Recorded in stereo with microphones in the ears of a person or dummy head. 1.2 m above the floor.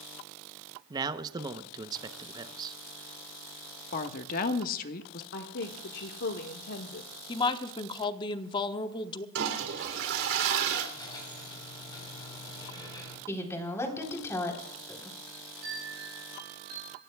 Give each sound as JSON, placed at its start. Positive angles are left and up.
{"t": 0.9, "sound": "a man speaking", "side_deg": -20, "distance_m": 0.8}
{"t": 3.9, "sound": "a woman speaking", "side_deg": 50, "distance_m": 1.4}
{"t": 5.3, "sound": "a woman speaking", "side_deg": 60, "distance_m": 1.6}
{"t": 7.3, "sound": "a woman speaking", "side_deg": 25, "distance_m": 1.0}
{"t": 9.3, "sound": "a toilet flushing", "side_deg": -70, "distance_m": 3.0}
{"t": 10.9, "sound": "a squeak", "side_deg": 25, "distance_m": 5.0}
{"t": 13.3, "sound": "a woman speaking", "side_deg": 15, "distance_m": 4.0}
{"t": 15.3, "sound": "a chime", "side_deg": -50, "distance_m": 9.0}